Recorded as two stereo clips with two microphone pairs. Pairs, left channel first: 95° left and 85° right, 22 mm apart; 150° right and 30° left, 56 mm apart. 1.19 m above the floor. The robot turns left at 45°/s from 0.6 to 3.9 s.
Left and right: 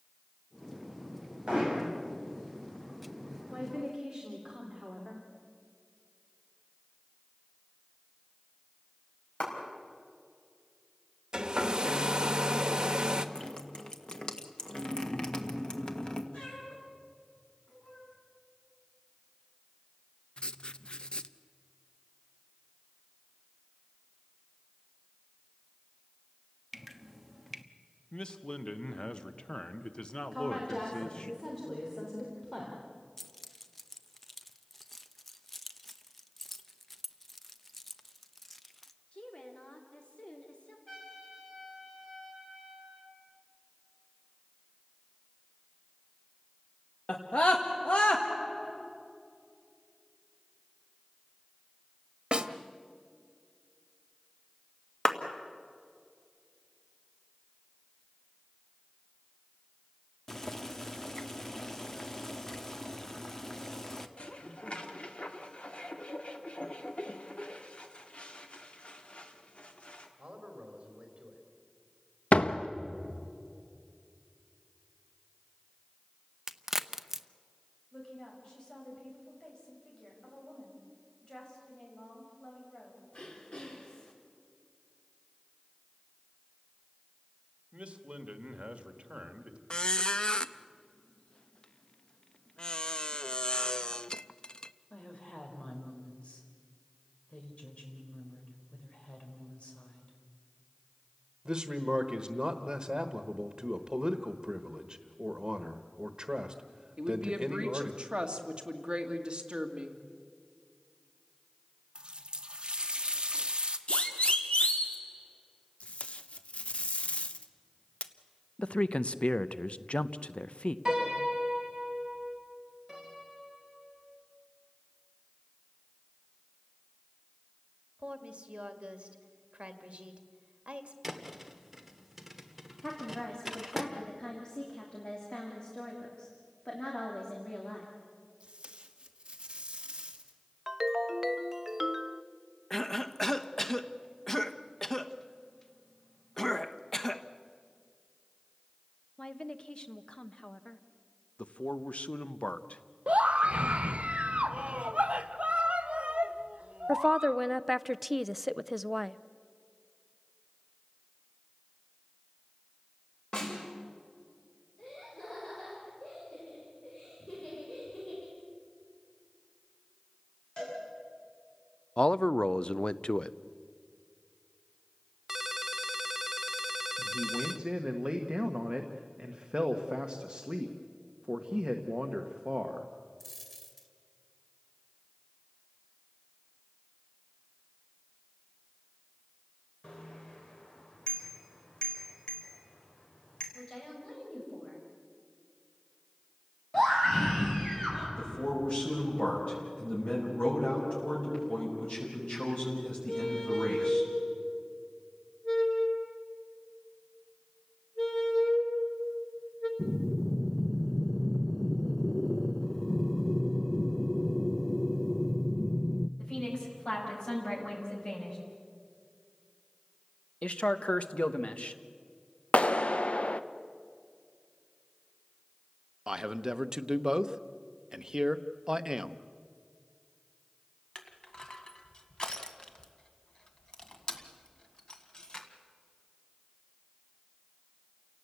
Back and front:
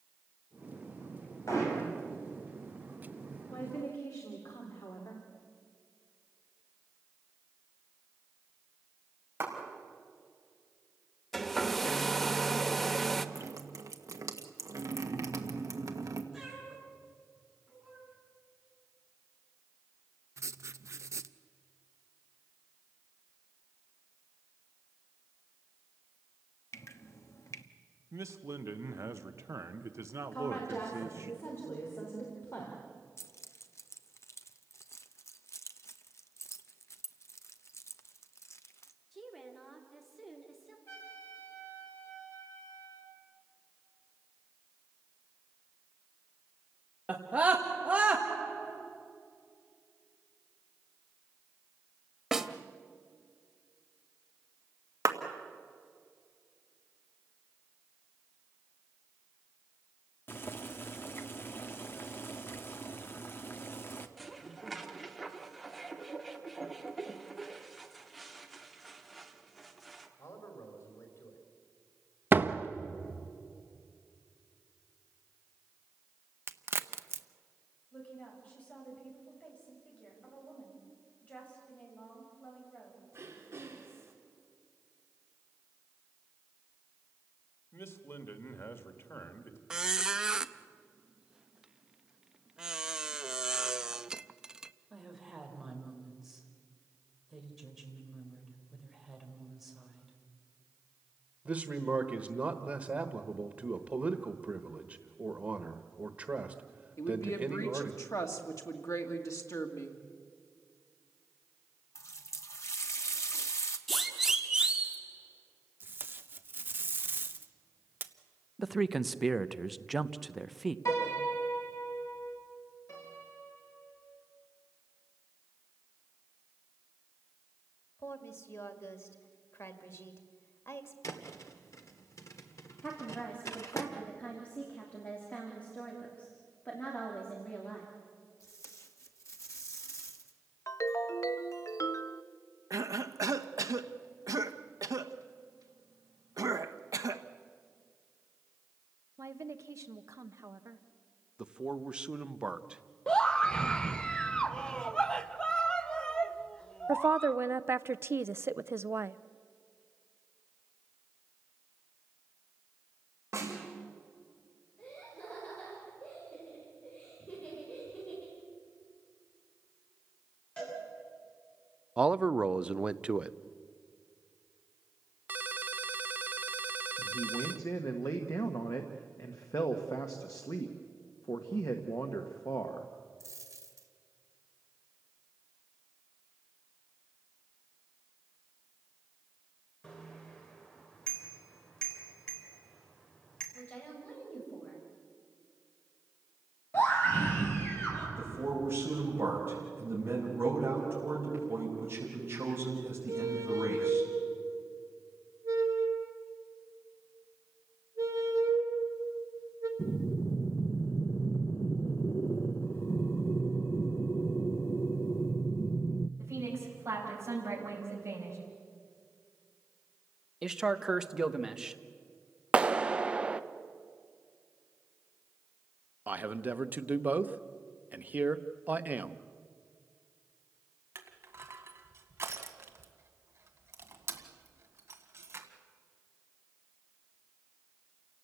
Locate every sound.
1.5 s hammering: 120° right, 6.5 m; by 1.9 s 140° right, 6.5 m
3.5 s a woman speaking: 145° right, 3 m; by 5.2 s 160° right, 3 m
9.4 s a clap: 80° left, 5 m
11.3 s a hair dryer: 65° right, 1.0 m
13.3 s dripping: 40° left, 1.6 m
16.3 s a cat meowing: 115° left, 7.5 m
20.4 s writing: 55° left, 0.6 m
26.7 s dripping: 175° right, 1.0 m
28.1 s a man speaking: 55° left, 1.3 m
30.3 s a woman speaking: 170° left, 3.5 m
33.2 s keys jangling: 175° left, 0.8 m
39.1 s a woman speaking: 125° left, 3 m
40.9 s a trumpet: 170° left, 7 m
47.1 s a scream: 95° left, 1.8 m
52.3 s a snare drum: 50° right, 1.3 m
55.0 s a clap: 40° left, 1.7 m
60.3 s boiling: 165° left, 1.2 m
64.2 s dishes clattering: 120° left, 1.8 m
70.2 s a man speaking: 130° right, 4 m
72.3 s a door slam: 85° left, 1.1 m
76.5 s a crack: 10° right, 0.8 m
77.9 s a woman speaking: 145° left, 6.5 m
83.1 s throat clearing: 70° left, 3.5 m
87.7 s a man speaking: 105° right, 1.7 m
89.7 s a squeak: 100° left, 0.5 m
94.9 s a woman speaking: 120° left, 4 m
101.5 s a man speaking: 30° right, 1.2 m
107.0 s a woman speaking: 130° right, 2 m
112.0 s a running tap: 125° right, 1.2 m
113.9 s a siren: 120° left, 2 m; by 115.0 s 100° left, 2 m
115.8 s tape being pulled: 80° left, 1.0 m
118.6 s a man speaking: 115° left, 0.5 m
120.8 s a piano: 160° right, 7.5 m
122.9 s a piano: 170° right, 6 m
128.0 s a woman speaking: 110° right, 2 m
131.0 s a thud: 165° right, 1.6 m
132.8 s a woman speaking: 145° left, 3 m
138.4 s tape being pulled: 120° right, 1.6 m
140.7 s a ringtone: 155° right, 0.9 m
142.7 s a cough: 25° left, 1.2 m
149.2 s a woman speaking: 55° left, 1.2 m
151.4 s a man speaking: 100° left, 0.8 m
153.1 s a scream: 75° right, 1.2 m
156.9 s a woman speaking: straight ahead, 0.5 m
163.3 s a snare drum: 60° left, 6 m
164.8 s laughter: 150° left, 5.5 m
170.6 s a cowbell: 140° left, 9 m
172.0 s a man speaking: 95° left, 0.5 m
175.3 s a ringtone: 10° right, 0.6 m
177.0 s a man speaking: 140° right, 1.3 m
183.2 s a dropped coin: 20° left, 2.5 m
189.8 s a bicycle bell: 135° left, 3.5 m
193.5 s a woman speaking: 150° left, 7.5 m
196.7 s a scream: 160° left, 7.5 m
198.2 s a man speaking: 80° left, 5.5 m
203.1 s a squeak: 40° left, 4 m
209.8 s breathing: 165° left, 0.6 m
216.2 s a woman speaking: 70° left, 5.5 m
220.4 s a man speaking: 110° left, 1.2 m
222.5 s a clap: 100° left, 0.7 m
226.1 s a man speaking: 25° right, 0.8 m
230.9 s crushing: 50° left, 1.7 m